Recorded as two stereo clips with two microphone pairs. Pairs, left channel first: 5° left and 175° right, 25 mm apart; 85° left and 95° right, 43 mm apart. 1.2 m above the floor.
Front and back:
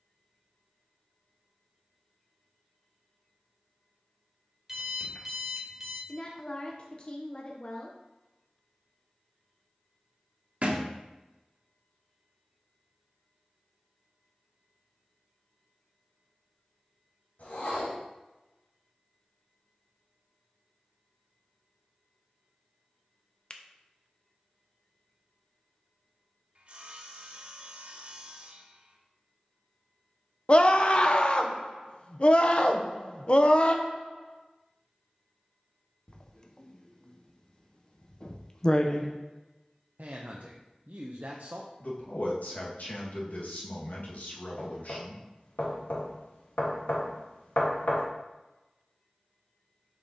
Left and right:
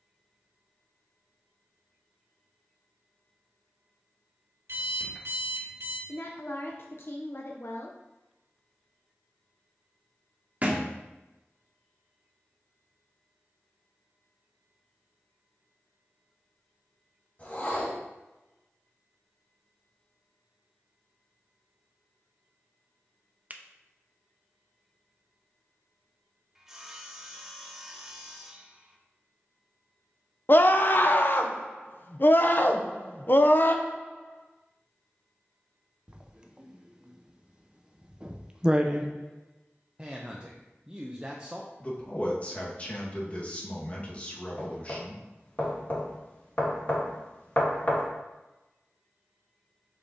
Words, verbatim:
Did not Alaric the king love it well? Ah! Ah! Ah! Writing. Panhunting. Used at salt. The poets have chanted this momentous revolution.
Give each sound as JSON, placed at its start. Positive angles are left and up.
{"t": 4.7, "sound": "an alarm clock", "azimuth_deg": -95, "distance_m": 1.6}
{"t": 6.1, "sound": "a woman speaking", "azimuth_deg": 60, "distance_m": 0.7}
{"t": 10.6, "sound": "a thud", "azimuth_deg": -150, "distance_m": 1.1}
{"t": 17.4, "sound": "a whoosh", "azimuth_deg": 25, "distance_m": 1.9}
{"t": 23.5, "sound": "a finger snap", "azimuth_deg": -40, "distance_m": 0.6}
{"t": 26.6, "sound": "sawing", "azimuth_deg": -175, "distance_m": 0.8}
{"t": 30.5, "sound": "a scream", "azimuth_deg": 50, "distance_m": 0.6}
{"t": 36.1, "sound": "writing", "azimuth_deg": -35, "distance_m": 0.6}
{"t": 40.0, "sound": "a man speaking", "azimuth_deg": -165, "distance_m": 0.6}
{"t": 41.8, "sound": "a man speaking", "azimuth_deg": 25, "distance_m": 1.6}
{"t": 44.6, "sound": "knocking", "azimuth_deg": 30, "distance_m": 1.3}